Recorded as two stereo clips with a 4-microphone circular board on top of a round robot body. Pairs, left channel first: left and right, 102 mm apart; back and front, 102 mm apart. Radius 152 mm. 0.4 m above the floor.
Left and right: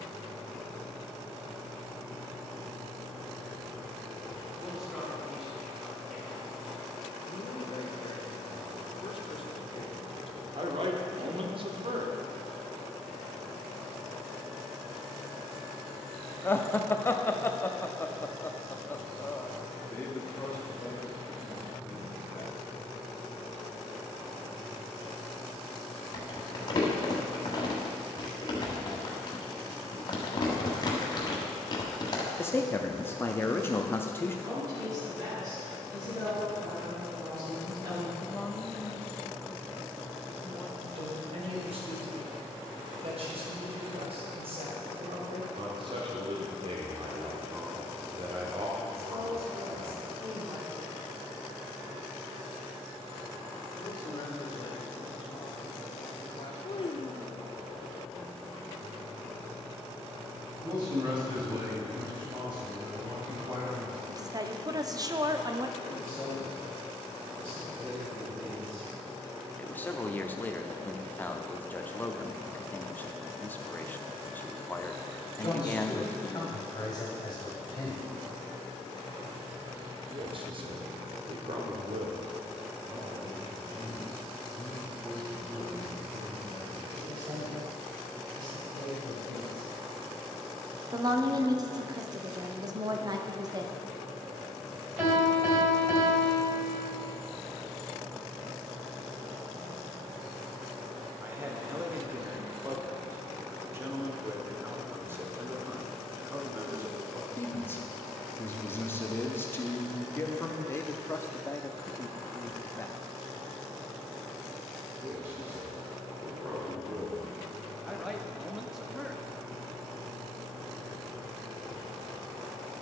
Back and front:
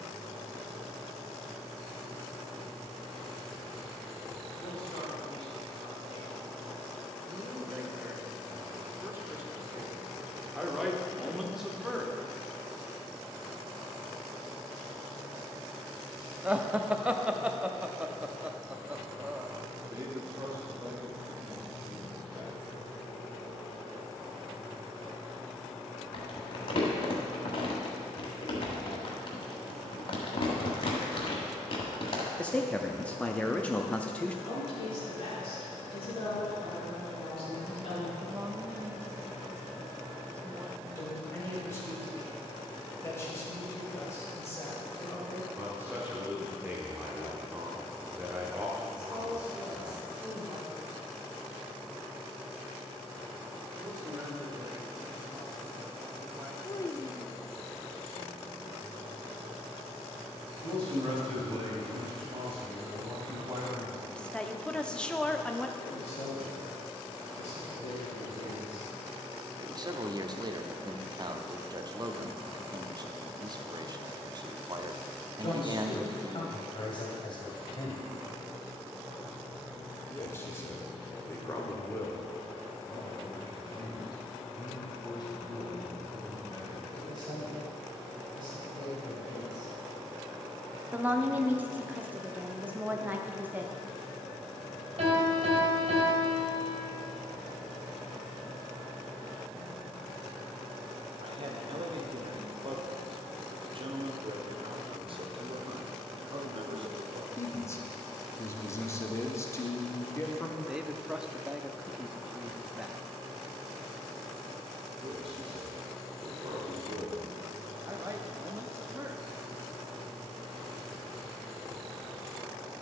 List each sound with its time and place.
4.5 s a man speaking: 175° right, 2.5 m
7.2 s a man speaking: 70° left, 1.7 m
10.6 s a man speaking: 85° right, 1.4 m
16.4 s laughter: 60° left, 0.9 m
19.9 s a man speaking: 30° left, 1.6 m
26.1 s crumpling: 145° left, 1.5 m
32.4 s a man speaking: 120° left, 0.8 m
34.4 s a woman speaking: 140° right, 3 m
38.2 s a woman speaking: 35° left, 0.9 m
40.8 s a man speaking: 115° right, 2.5 m
45.6 s a man speaking: 70° right, 1.3 m
49.0 s a woman speaking: 80° right, 3 m
53.8 s a man speaking: 55° left, 2.5 m
56.6 s a child speaking: 125° left, 0.7 m
60.6 s a man speaking: 45° right, 3.5 m
64.1 s a woman speaking: 105° right, 0.8 m
65.8 s a man speaking: 165° right, 3.5 m
69.6 s a man speaking: 25° left, 0.9 m
75.4 s a man speaking: 145° left, 2 m
80.1 s a man speaking: 115° right, 1.4 m
82.8 s a man speaking: 135° right, 2.5 m
86.9 s a man speaking: 45° right, 4 m
90.9 s a woman speaking: 65° right, 1.0 m
95.0 s a piano: 20° right, 2.5 m
101.2 s a man speaking: 25° right, 1.3 m
107.4 s a man speaking: 140° left, 1.2 m
110.7 s a man speaking: 70° left, 0.8 m
115.0 s a man speaking: 20° right, 1.3 m
117.8 s a man speaking: 10° right, 0.9 m